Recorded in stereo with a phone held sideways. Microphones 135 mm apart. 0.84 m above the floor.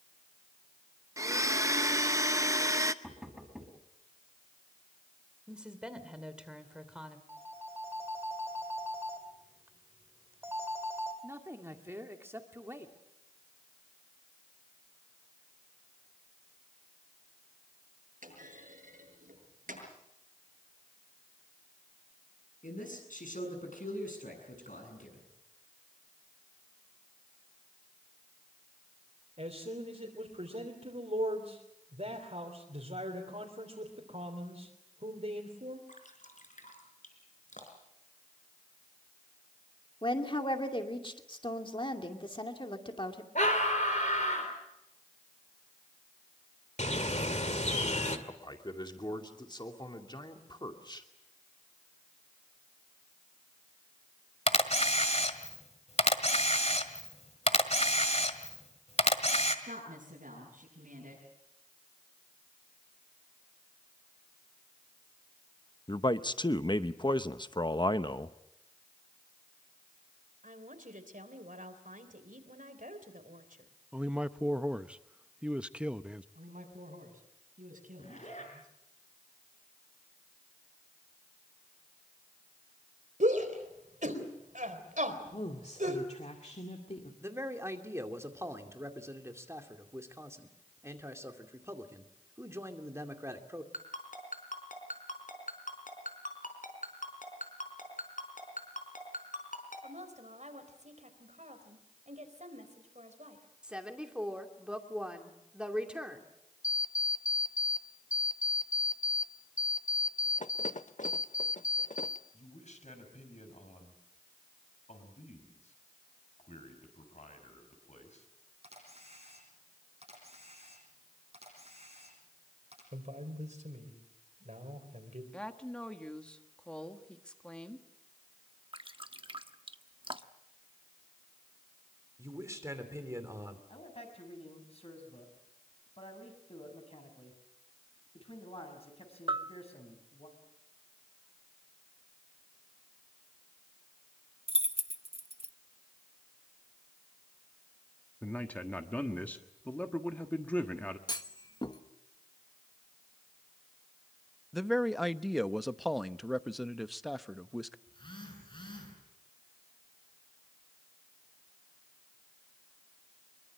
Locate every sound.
1.2 s a blender: 25° right (ahead or behind), 0.7 m
3.0 s knocking: centre (ahead or behind), 4 m
5.5 s a woman speaking: 5° right (ahead or behind), 2.5 m
7.3 s a phone ringing: 15° right (ahead or behind), 2.5 m
11.2 s a man speaking: 20° right (ahead or behind), 2 m
18.2 s a clunk: 80° right, 7.5 m
22.6 s a man speaking: 75° left (ahead or behind), 7.5 m
29.4 s a man speaking: 55° right (ahead or behind), 3.5 m
35.9 s dripping: 70° left (ahead or behind), 4.5 m
40.0 s a woman speaking: 40° left (ahead or behind), 2.5 m
43.4 s a scream: 70° left (ahead or behind), 4 m
46.8 s a bird: 55° left (ahead or behind), 2 m
48.3 s a man speaking: 35° left (ahead or behind), 2.5 m
54.5 s a camera shutter: 50° left (ahead or behind), 1.7 m
59.6 s a woman speaking: 80° right, 7.5 m
65.9 s a man speaking: 35° left (ahead or behind), 0.8 m
70.4 s a woman speaking: 80° right, 3 m
73.9 s a man speaking: 10° right (ahead or behind), 0.6 m
76.3 s a man speaking: 85° right, 5.5 m
78.0 s a zipper: 60° left (ahead or behind), 6.5 m
83.2 s a shout: 70° right (ahead or behind), 4 m
85.3 s a woman speaking: 55° left (ahead or behind), 2 m
87.2 s a man speaking: 20° right (ahead or behind), 2.5 m
93.7 s a ringtone: 80° left, 4 m
99.8 s a woman speaking: 60° right (ahead or behind), 4.5 m
103.6 s a woman speaking: 5° right (ahead or behind), 2.5 m
106.6 s an alarm clock: 65° left (ahead or behind), 0.9 m
112.3 s a man speaking: 60° left (ahead or behind), 5.5 m
118.6 s a camera shutter: 50° right (ahead or behind), 8 m
122.9 s a man speaking: 60° right (ahead or behind), 3.5 m
125.3 s a woman speaking: 10° left (ahead or behind), 1.6 m
128.7 s dripping: 40° right (ahead or behind), 1.0 m
132.2 s a man speaking: 20° right (ahead or behind), 3 m
133.7 s a man speaking: 50° left (ahead or behind), 6 m
139.3 s a bell: 40° right (ahead or behind), 0.9 m
144.5 s keys jangling: 50° right (ahead or behind), 0.7 m
148.2 s a man speaking: 10° left (ahead or behind), 1.3 m
151.1 s a clunk: 30° left (ahead or behind), 1.1 m
154.5 s a man speaking: centre (ahead or behind), 0.7 m
157.9 s a phone buzzing: 35° left (ahead or behind), 8.5 m